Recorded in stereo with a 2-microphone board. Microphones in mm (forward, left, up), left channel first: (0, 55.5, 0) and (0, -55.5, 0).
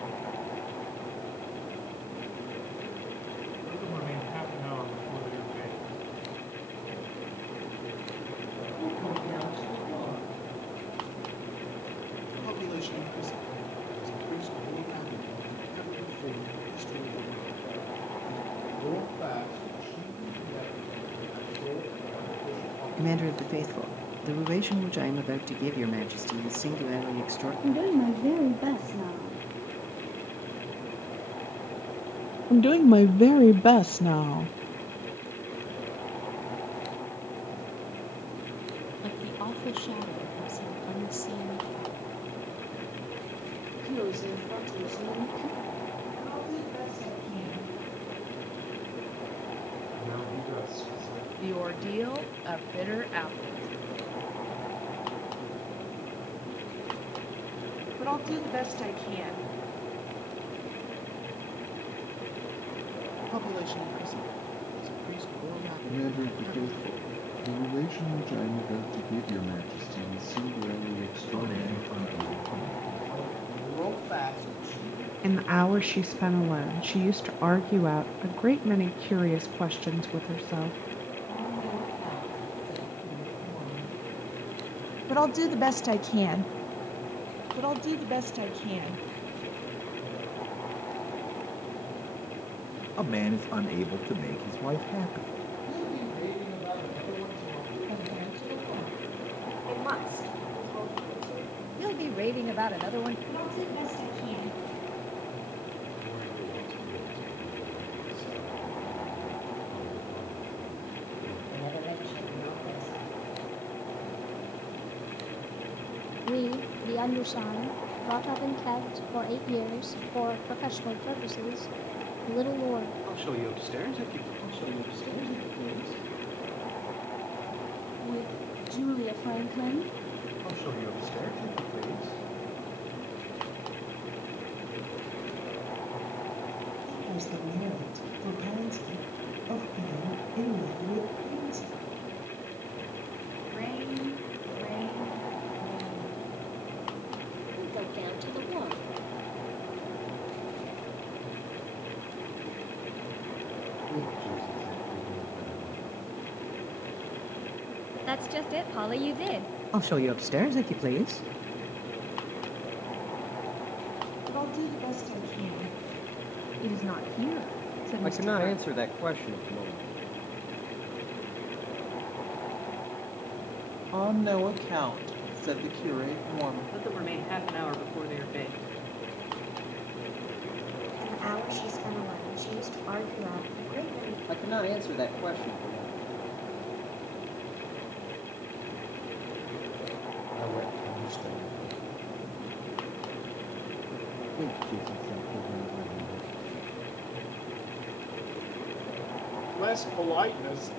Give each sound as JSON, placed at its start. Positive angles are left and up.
{"t": 3.7, "sound": "a man speaking", "side_deg": 5, "distance_m": 7.5}
{"t": 8.8, "sound": "a woman speaking", "side_deg": 15, "distance_m": 9.0}
{"t": 12.4, "sound": "a man speaking", "side_deg": 75, "distance_m": 2.0}
{"t": 18.5, "sound": "a man speaking", "side_deg": 35, "distance_m": 5.0}
{"t": 23.0, "sound": "a man speaking", "side_deg": -20, "distance_m": 1.0}
{"t": 27.6, "sound": "a woman speaking", "side_deg": -35, "distance_m": 1.9}
{"t": 32.5, "sound": "a woman speaking", "side_deg": 60, "distance_m": 0.5}
{"t": 39.0, "sound": "a woman speaking", "side_deg": 60, "distance_m": 1.4}
{"t": 43.7, "sound": "a woman speaking", "side_deg": -35, "distance_m": 2.0}
{"t": 46.2, "sound": "a woman speaking", "side_deg": 15, "distance_m": 10.0}
{"t": 49.9, "sound": "a man speaking", "side_deg": -40, "distance_m": 8.5}
{"t": 51.4, "sound": "a woman speaking", "side_deg": 5, "distance_m": 1.0}
{"t": 58.0, "sound": "a woman speaking", "side_deg": -10, "distance_m": 2.0}
{"t": 63.3, "sound": "a man speaking", "side_deg": -45, "distance_m": 1.4}
{"t": 65.9, "sound": "a man speaking", "side_deg": 35, "distance_m": 1.1}
{"t": 71.3, "sound": "a man speaking", "side_deg": -15, "distance_m": 5.5}
{"t": 73.5, "sound": "a man speaking", "side_deg": 25, "distance_m": 5.5}
{"t": 75.2, "sound": "a woman speaking", "side_deg": -15, "distance_m": 0.6}
{"t": 81.3, "sound": "a woman speaking", "side_deg": 35, "distance_m": 7.0}
{"t": 85.1, "sound": "a woman speaking", "side_deg": 35, "distance_m": 0.7}
{"t": 87.6, "sound": "a woman speaking", "side_deg": -65, "distance_m": 1.0}
{"t": 93.0, "sound": "a man speaking", "side_deg": 20, "distance_m": 0.8}
{"t": 95.7, "sound": "a woman speaking", "side_deg": 40, "distance_m": 7.0}
{"t": 97.7, "sound": "a woman speaking", "side_deg": -75, "distance_m": 5.0}
{"t": 99.7, "sound": "a woman speaking", "side_deg": -15, "distance_m": 3.0}
{"t": 101.8, "sound": "a woman speaking", "side_deg": -20, "distance_m": 1.1}
{"t": 103.3, "sound": "a woman speaking", "side_deg": 75, "distance_m": 5.5}
{"t": 106.0, "sound": "a man speaking", "side_deg": 55, "distance_m": 2.5}
{"t": 111.5, "sound": "a woman speaking", "side_deg": 70, "distance_m": 5.0}
{"t": 116.2, "sound": "a woman speaking", "side_deg": 40, "distance_m": 1.0}
{"t": 123.1, "sound": "a man speaking", "side_deg": -10, "distance_m": 2.0}
{"t": 124.4, "sound": "a man speaking", "side_deg": 70, "distance_m": 10.0}
{"t": 128.0, "sound": "a woman speaking", "side_deg": 40, "distance_m": 2.0}
{"t": 130.4, "sound": "a man speaking", "side_deg": 30, "distance_m": 4.5}
{"t": 136.9, "sound": "a woman speaking", "side_deg": -80, "distance_m": 5.5}
{"t": 143.5, "sound": "a woman speaking", "side_deg": 5, "distance_m": 8.0}
{"t": 147.6, "sound": "a woman speaking", "side_deg": -65, "distance_m": 2.5}
{"t": 153.9, "sound": "a man speaking", "side_deg": -20, "distance_m": 9.5}
{"t": 158.1, "sound": "a woman speaking", "side_deg": -15, "distance_m": 0.7}
{"t": 159.7, "sound": "a man speaking", "side_deg": -25, "distance_m": 0.9}
{"t": 164.3, "sound": "a woman speaking", "side_deg": 70, "distance_m": 9.0}
{"t": 166.6, "sound": "a woman speaking", "side_deg": 25, "distance_m": 1.4}
{"t": 168.0, "sound": "a man speaking", "side_deg": 15, "distance_m": 0.8}
{"t": 173.9, "sound": "a woman speaking", "side_deg": -45, "distance_m": 1.7}
{"t": 176.7, "sound": "a man speaking", "side_deg": 20, "distance_m": 2.5}
{"t": 181.0, "sound": "a woman speaking", "side_deg": -30, "distance_m": 4.5}
{"t": 184.3, "sound": "a man speaking", "side_deg": 45, "distance_m": 1.8}
{"t": 190.3, "sound": "a man speaking", "side_deg": 40, "distance_m": 4.5}
{"t": 194.3, "sound": "a man speaking", "side_deg": -25, "distance_m": 1.5}
{"t": 199.6, "sound": "a man speaking", "side_deg": 40, "distance_m": 1.9}